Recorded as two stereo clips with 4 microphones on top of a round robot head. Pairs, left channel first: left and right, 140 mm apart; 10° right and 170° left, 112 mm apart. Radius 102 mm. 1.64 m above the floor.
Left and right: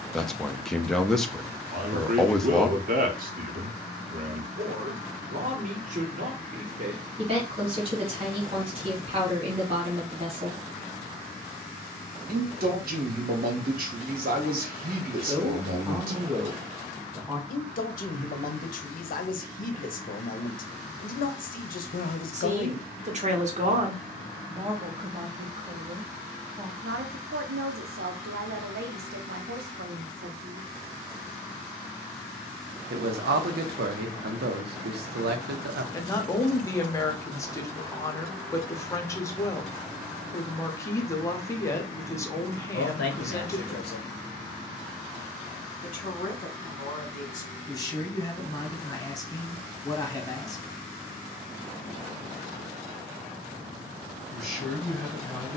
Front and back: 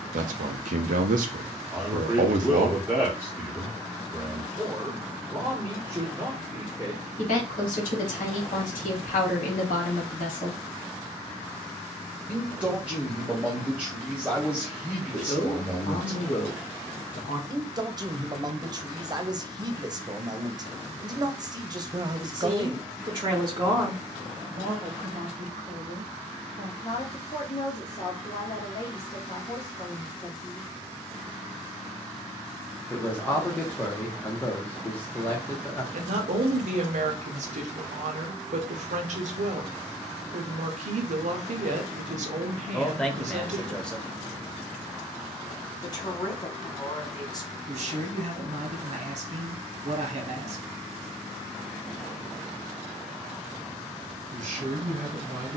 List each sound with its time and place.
0.1 s a man speaking: 175° left, 0.5 m
1.7 s a man speaking: 115° right, 0.9 m
4.6 s a man speaking: 115° right, 1.1 m
7.2 s a woman speaking: 30° right, 1.3 m
12.3 s a man speaking: 110° right, 1.1 m
15.2 s a man speaking: 5° right, 1.2 m
17.5 s a man speaking: 115° left, 0.8 m
22.3 s a woman speaking: 130° right, 1.0 m
24.5 s a woman speaking: 140° right, 0.7 m
26.8 s a woman speaking: 75° right, 0.6 m
32.9 s a man speaking: 90° right, 0.6 m
35.9 s a woman speaking: 160° left, 0.8 m
42.7 s a man speaking: 70° left, 0.9 m
45.8 s a woman speaking: 45° left, 1.3 m
47.7 s a man speaking: 155° left, 1.1 m
54.3 s a man speaking: 170° left, 1.3 m